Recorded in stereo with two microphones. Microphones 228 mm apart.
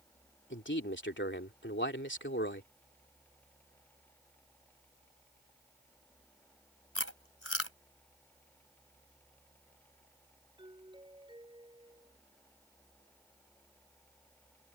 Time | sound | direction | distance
0.5 | a man speaking | 55° left (ahead or behind) | ?
7.0 | chewing | 70° left (ahead or behind) | ?
10.6 | a doorbell | 20° right (ahead or behind) | ?